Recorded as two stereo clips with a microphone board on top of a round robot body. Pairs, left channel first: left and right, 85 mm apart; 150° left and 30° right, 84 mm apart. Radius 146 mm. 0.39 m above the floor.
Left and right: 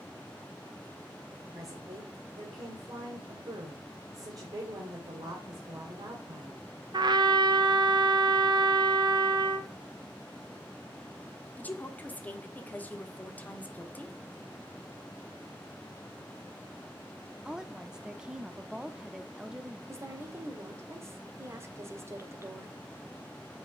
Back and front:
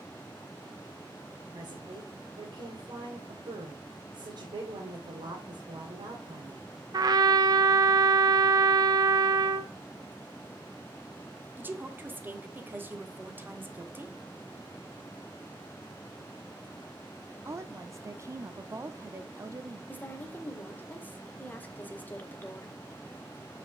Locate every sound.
1.5 s a woman speaking: 50° right, 2.5 m
6.9 s a trumpet: 65° right, 1.4 m
11.6 s a woman speaking: 25° left, 1.8 m
17.4 s a woman speaking: 15° right, 1.0 m
19.9 s a woman speaking: 145° right, 2 m